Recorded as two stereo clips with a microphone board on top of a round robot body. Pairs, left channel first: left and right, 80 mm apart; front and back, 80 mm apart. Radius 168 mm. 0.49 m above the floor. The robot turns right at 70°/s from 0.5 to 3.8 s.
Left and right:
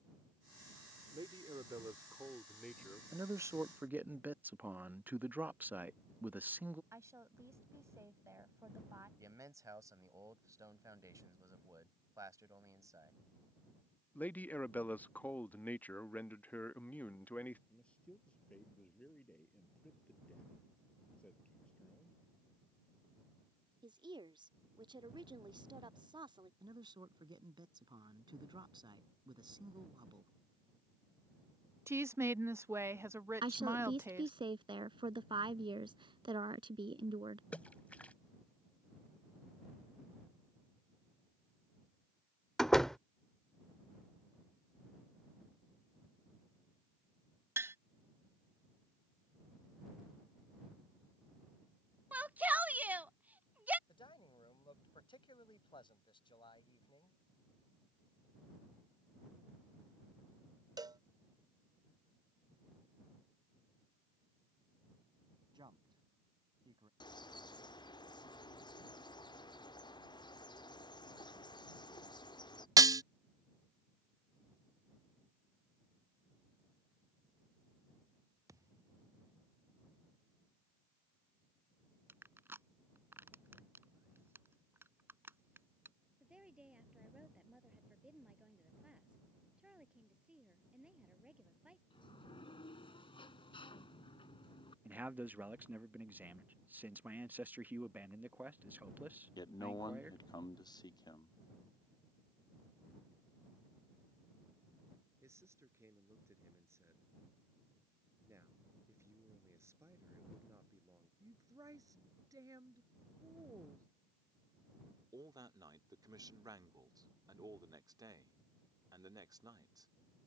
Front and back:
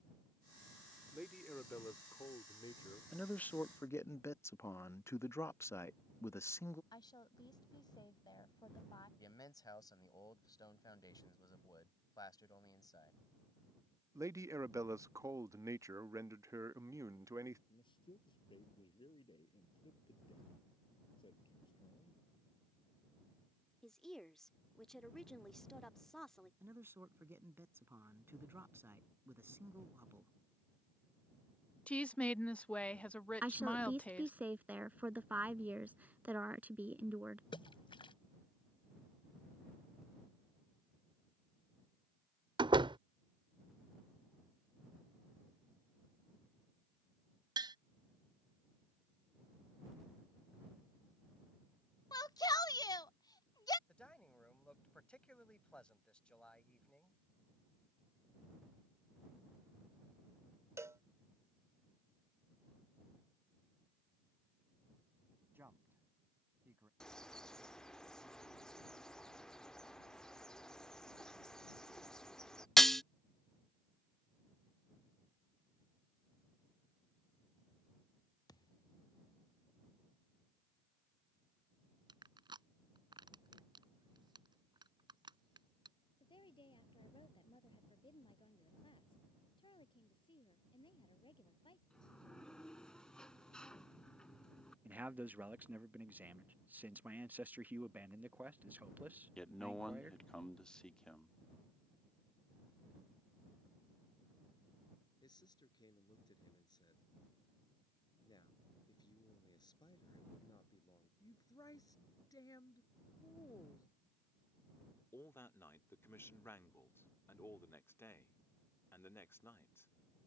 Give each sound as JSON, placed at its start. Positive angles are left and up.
{"t": 1.1, "sound": "a man speaking", "azimuth_deg": -105}
{"t": 3.1, "sound": "a man speaking", "azimuth_deg": -80}
{"t": 6.9, "sound": "a woman speaking", "azimuth_deg": -35}
{"t": 9.2, "sound": "a man speaking", "azimuth_deg": -40}
{"t": 14.2, "sound": "a man speaking", "azimuth_deg": 155}
{"t": 17.7, "sound": "a man speaking", "azimuth_deg": 15}
{"t": 23.8, "sound": "a woman speaking", "azimuth_deg": -85}
{"t": 26.6, "sound": "a man speaking", "azimuth_deg": -120}
{"t": 31.9, "sound": "a woman speaking", "azimuth_deg": -65}
{"t": 33.4, "sound": "a woman speaking", "azimuth_deg": -110}
{"t": 37.5, "sound": "a splash", "azimuth_deg": 15}
{"t": 42.6, "sound": "a door slam", "azimuth_deg": 175}
{"t": 47.6, "sound": "tapping", "azimuth_deg": -150}
{"t": 52.1, "sound": "a shout", "azimuth_deg": -20}
{"t": 53.9, "sound": "a man speaking", "azimuth_deg": 75}
{"t": 60.8, "sound": "a cowbell", "azimuth_deg": -125}
{"t": 65.5, "sound": "a man speaking", "azimuth_deg": -115}
{"t": 67.0, "sound": "a bird", "azimuth_deg": 80}
{"t": 72.8, "sound": "dishes clattering", "azimuth_deg": -85}
{"t": 78.5, "sound": "a thud", "azimuth_deg": -40}
{"t": 82.1, "sound": "crushing", "azimuth_deg": -155}
{"t": 86.2, "sound": "a woman speaking", "azimuth_deg": -10}
{"t": 91.9, "sound": "a sliding door", "azimuth_deg": 80}
{"t": 94.8, "sound": "a man speaking", "azimuth_deg": -135}
{"t": 99.4, "sound": "a man speaking", "azimuth_deg": 80}
{"t": 105.2, "sound": "a man speaking", "azimuth_deg": -35}
{"t": 111.2, "sound": "a woman speaking", "azimuth_deg": -45}
{"t": 115.1, "sound": "a man speaking", "azimuth_deg": -60}